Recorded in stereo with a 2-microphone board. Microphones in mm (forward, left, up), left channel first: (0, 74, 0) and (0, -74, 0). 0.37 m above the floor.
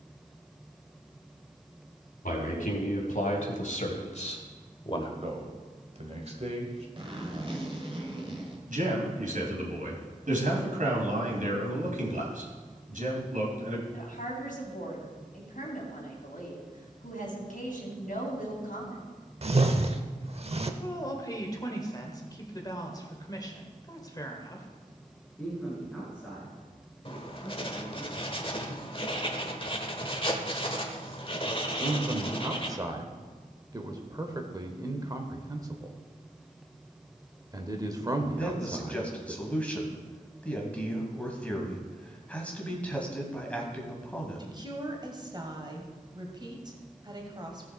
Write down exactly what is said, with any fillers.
By making me apply to the servants. What? No. The next stage. Jem, he said to the boy, there's half a crown lying there in the looking glass. Jem looked and it... The harbour's a boarder, a permanent one, I believe, who has occasioned no little comment. Well, I'll pay you twenty cents and keep the balance for commission. That's fair enough. Being from the outside. Being from the outside, it was perfectly incomprehensible. And it is from the then outside. Then the suggested solution, the idea or theory, has to be tested by acting upon it. To cure a sty, repeat at a cross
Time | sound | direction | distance
2.2 | a man speaking | 65° left (ahead or behind) | 2.5 m
5.2 | a man speaking | 45° right (ahead or behind) | 2.0 m
7.0 | a zipper | 35° right (ahead or behind) | 1.6 m
8.7 | a man speaking | 60° right (ahead or behind) | 3 m
13.9 | a woman speaking | 60° left (ahead or behind) | 3 m
19.4 | a whoosh | 45° right (ahead or behind) | 0.7 m
20.8 | a woman speaking | 25° left (ahead or behind) | 1.5 m
25.4 | a man speaking | centre (ahead or behind) | 4 m
27.1 | writing | 35° left (ahead or behind) | 1.0 m
31.8 | a man speaking | 25° right (ahead or behind) | 1.2 m
38.3 | a man speaking | 10° left (ahead or behind) | 2 m
44.4 | a woman speaking | 30° right (ahead or behind) | 1.9 m